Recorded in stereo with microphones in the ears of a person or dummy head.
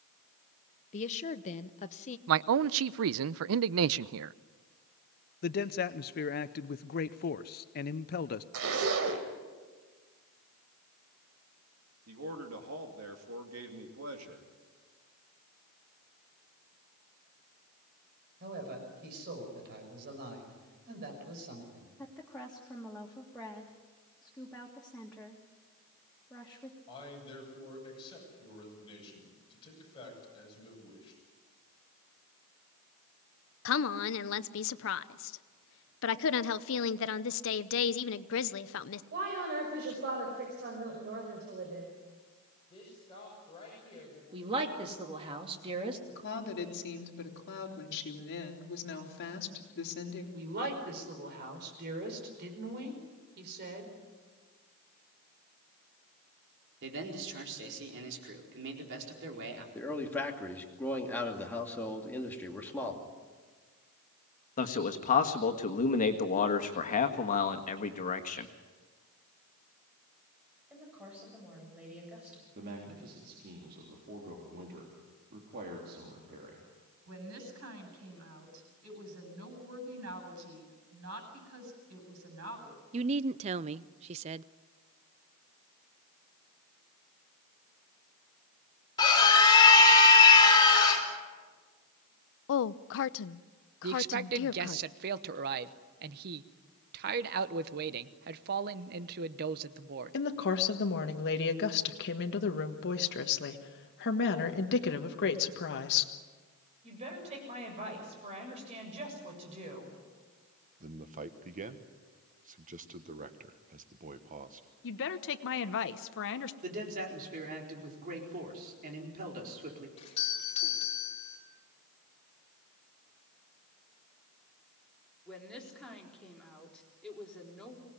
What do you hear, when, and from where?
0.9 s a woman speaking: 35° left (ahead or behind), 1.0 m
2.3 s a man speaking: 65° right (ahead or behind), 0.5 m
5.4 s a man speaking: 45° left (ahead or behind), 0.7 m
8.5 s a zipper: 70° right (ahead or behind), 2.5 m
12.1 s a man speaking: 80° right, 3 m
18.4 s a man speaking: 55° right (ahead or behind), 6 m
22.0 s a woman speaking: 5° left (ahead or behind), 2 m
26.9 s a man speaking: 25° left (ahead or behind), 8.5 m
33.6 s a woman speaking: 65° left (ahead or behind), 0.9 m
39.1 s a woman speaking: 55° right (ahead or behind), 5 m
42.7 s a woman speaking: 25° left (ahead or behind), 6.5 m
44.3 s a woman speaking: 30° right (ahead or behind), 2.5 m
46.1 s a woman speaking: 55° left (ahead or behind), 3.5 m
50.3 s a woman speaking: 55° right (ahead or behind), 5 m
56.8 s a man speaking: 65° right (ahead or behind), 4.5 m
59.8 s a man speaking: 5° left (ahead or behind), 2.5 m
64.6 s a man speaking: 40° left (ahead or behind), 1.5 m
70.7 s a woman speaking: 10° right (ahead or behind), 8.5 m
72.5 s a man speaking: 55° right (ahead or behind), 3.5 m
77.1 s a woman speaking: 90° right, 8 m
82.9 s a woman speaking: 35° right (ahead or behind), 0.5 m
89.0 s a scream: 20° left (ahead or behind), 4.5 m
92.5 s a woman speaking: 65° left (ahead or behind), 0.6 m
93.8 s a man speaking: 55° right (ahead or behind), 1.0 m
100.1 s a woman speaking: 55° left (ahead or behind), 1.5 m
106.8 s a woman speaking: 35° right (ahead or behind), 7.5 m
110.8 s a man speaking: 40° right (ahead or behind), 1.4 m
114.8 s a woman speaking: 65° left (ahead or behind), 1.0 m
116.6 s a man speaking: 50° right (ahead or behind), 4.5 m
120.0 s a doorbell: 30° left (ahead or behind), 5 m
125.3 s a woman speaking: centre (ahead or behind), 4 m